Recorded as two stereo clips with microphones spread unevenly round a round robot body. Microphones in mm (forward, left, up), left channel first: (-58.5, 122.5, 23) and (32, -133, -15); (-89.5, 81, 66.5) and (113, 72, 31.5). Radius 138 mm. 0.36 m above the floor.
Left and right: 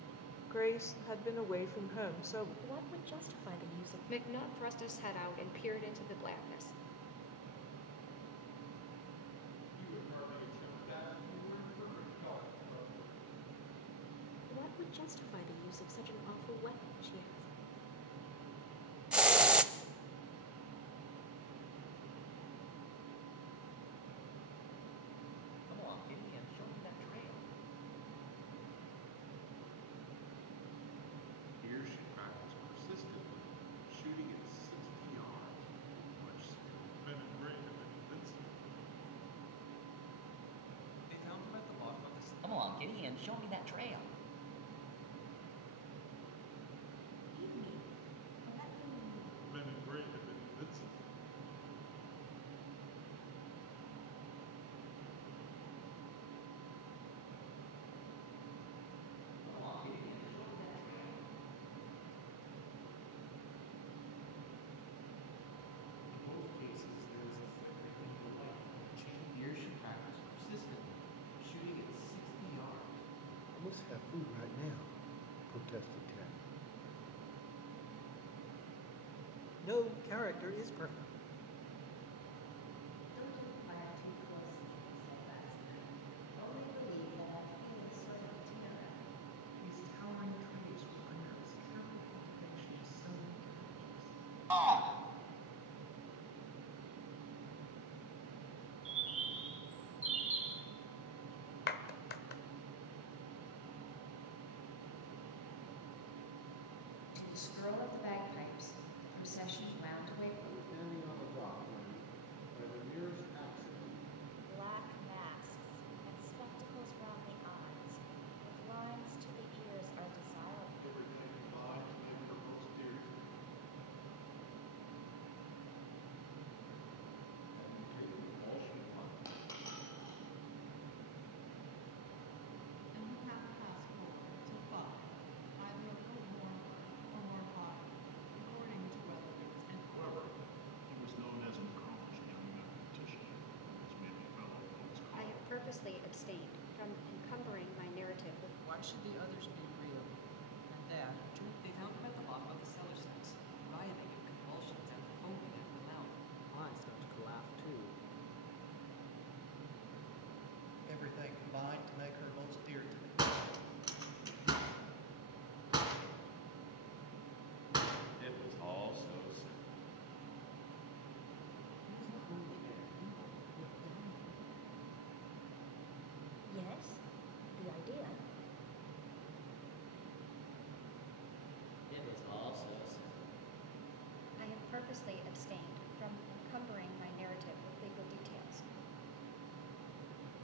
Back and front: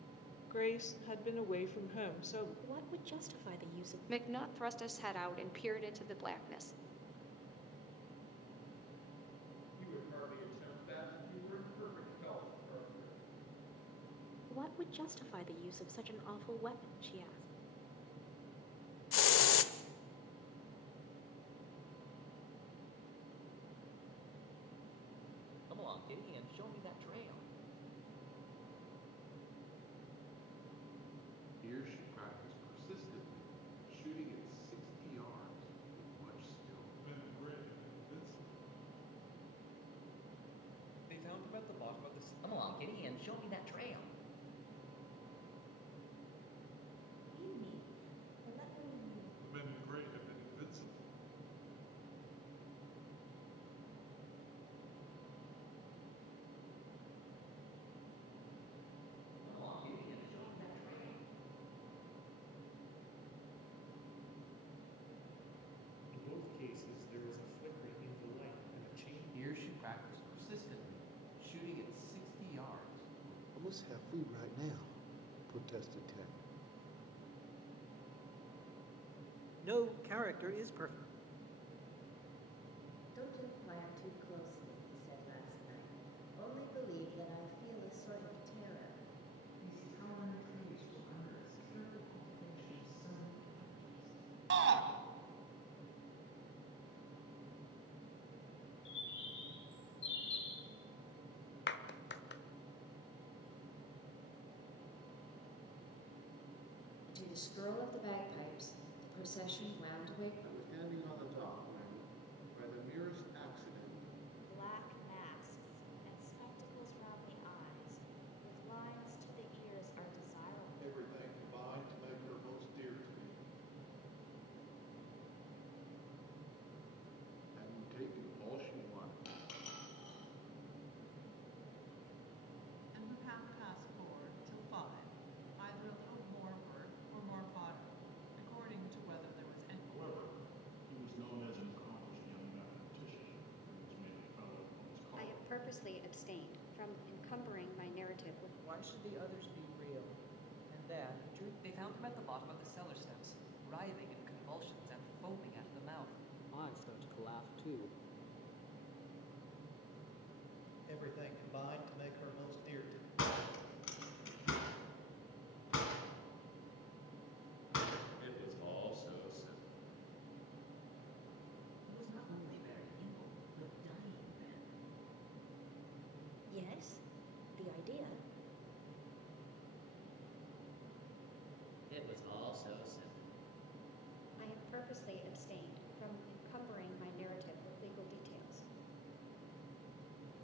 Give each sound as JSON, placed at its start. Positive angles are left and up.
{"t": 0.5, "sound": "a woman speaking", "azimuth_deg": -165, "distance_m": 0.9}
{"t": 2.6, "sound": "a woman speaking", "azimuth_deg": 5, "distance_m": 1.3}
{"t": 4.1, "sound": "a woman speaking", "azimuth_deg": 65, "distance_m": 1.4}
{"t": 9.8, "sound": "a woman speaking", "azimuth_deg": 145, "distance_m": 8.0}
{"t": 14.5, "sound": "a woman speaking", "azimuth_deg": 80, "distance_m": 1.1}
{"t": 19.1, "sound": "a hiss", "azimuth_deg": -155, "distance_m": 0.6}
{"t": 25.7, "sound": "a man speaking", "azimuth_deg": 45, "distance_m": 1.3}
{"t": 31.6, "sound": "a man speaking", "azimuth_deg": -90, "distance_m": 4.0}
{"t": 36.9, "sound": "a man speaking", "azimuth_deg": -115, "distance_m": 4.0}
{"t": 41.1, "sound": "a man speaking", "azimuth_deg": 130, "distance_m": 2.5}
{"t": 42.4, "sound": "a man speaking", "azimuth_deg": -130, "distance_m": 1.9}
{"t": 47.3, "sound": "a woman speaking", "azimuth_deg": -60, "distance_m": 3.5}
{"t": 49.4, "sound": "a man speaking", "azimuth_deg": 20, "distance_m": 4.0}
{"t": 59.5, "sound": "a man speaking", "azimuth_deg": 160, "distance_m": 8.5}
{"t": 66.1, "sound": "a man speaking", "azimuth_deg": 130, "distance_m": 6.5}
{"t": 69.3, "sound": "a man speaking", "azimuth_deg": 75, "distance_m": 3.0}
{"t": 73.5, "sound": "a man speaking", "azimuth_deg": 15, "distance_m": 1.6}
{"t": 79.6, "sound": "a man speaking", "azimuth_deg": 25, "distance_m": 1.1}
{"t": 83.2, "sound": "a woman speaking", "azimuth_deg": 105, "distance_m": 7.0}
{"t": 89.6, "sound": "a woman speaking", "azimuth_deg": -110, "distance_m": 4.5}
{"t": 94.5, "sound": "a shout", "azimuth_deg": 10, "distance_m": 3.0}
{"t": 98.8, "sound": "a bird", "azimuth_deg": -135, "distance_m": 2.5}
{"t": 101.7, "sound": "a clap", "azimuth_deg": 160, "distance_m": 1.2}
{"t": 107.1, "sound": "a woman speaking", "azimuth_deg": 110, "distance_m": 5.5}
{"t": 110.4, "sound": "a man speaking", "azimuth_deg": 25, "distance_m": 6.0}
{"t": 114.5, "sound": "a woman speaking", "azimuth_deg": -125, "distance_m": 1.7}
{"t": 120.8, "sound": "a man speaking", "azimuth_deg": 75, "distance_m": 9.0}
{"t": 127.6, "sound": "a man speaking", "azimuth_deg": 95, "distance_m": 5.0}
{"t": 129.2, "sound": "a dropped coin", "azimuth_deg": -170, "distance_m": 6.5}
{"t": 132.9, "sound": "a woman speaking", "azimuth_deg": -15, "distance_m": 3.0}
{"t": 139.9, "sound": "a man speaking", "azimuth_deg": -80, "distance_m": 3.5}
{"t": 145.2, "sound": "a woman speaking", "azimuth_deg": 160, "distance_m": 1.5}
{"t": 148.6, "sound": "a woman speaking", "azimuth_deg": -75, "distance_m": 1.6}
{"t": 151.6, "sound": "a man speaking", "azimuth_deg": 75, "distance_m": 3.5}
{"t": 156.5, "sound": "a man speaking", "azimuth_deg": 125, "distance_m": 1.0}
{"t": 160.9, "sound": "a man speaking", "azimuth_deg": -125, "distance_m": 2.0}
{"t": 163.2, "sound": "a door slam", "azimuth_deg": -145, "distance_m": 3.0}
{"t": 168.2, "sound": "a man speaking", "azimuth_deg": -160, "distance_m": 2.5}
{"t": 171.9, "sound": "a man speaking", "azimuth_deg": 0, "distance_m": 5.5}
{"t": 176.5, "sound": "a woman speaking", "azimuth_deg": 5, "distance_m": 1.9}
{"t": 181.9, "sound": "a man speaking", "azimuth_deg": 40, "distance_m": 4.0}
{"t": 184.4, "sound": "a woman speaking", "azimuth_deg": -120, "distance_m": 2.0}